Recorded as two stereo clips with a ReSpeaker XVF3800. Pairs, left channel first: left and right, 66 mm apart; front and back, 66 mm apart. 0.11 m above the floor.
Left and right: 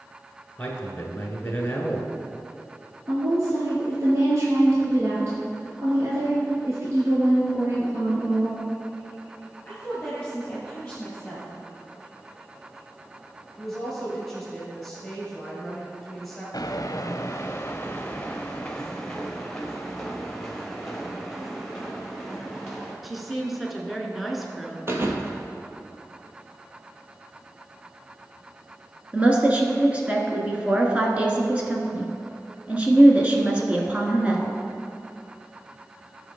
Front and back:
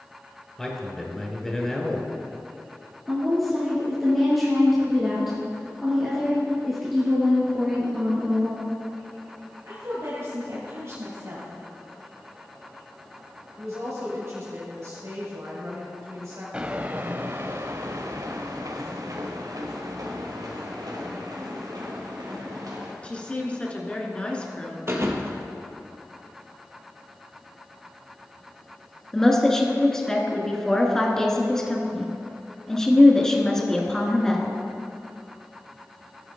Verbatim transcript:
I think that might have been an owl. On one side is the man trying to live it out, on the other is the evil one pouring on oil. I felt better since I punched myself. He was also interested in the stage line running between Sacramento. She seems such a very nice girl. The most that she could expect would be four or five days of his company, and she knew that she must be upon her mettle.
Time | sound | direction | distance
0.6 | a man speaking | 65° left | 1.1 m
3.1 | a woman speaking | 90° right | 1.8 m
9.7 | a woman speaking | 165° left | 2.0 m
13.6 | a woman speaking | 175° left | 2.5 m
16.5 | footsteps | 110° left | 0.7 m
23.0 | a woman speaking | 5° right | 1.1 m
24.9 | a thud | 135° right | 1.1 m
29.1 | a woman speaking | 65° right | 1.1 m